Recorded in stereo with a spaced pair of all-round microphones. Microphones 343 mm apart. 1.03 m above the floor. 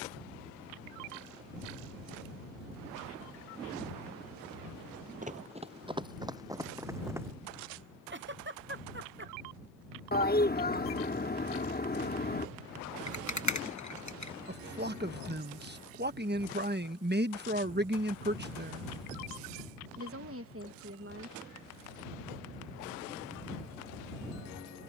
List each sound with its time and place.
5.2 s running footsteps: 25° right (ahead or behind); by 7.3 s 5° right (ahead or behind)
8.1 s a giggle: 35° right (ahead or behind)
10.1 s a toilet flushing: 30° left (ahead or behind)
13.1 s a rattle: 55° left (ahead or behind)
14.5 s a man speaking: 30° right (ahead or behind)
20.0 s a woman speaking: 40° right (ahead or behind)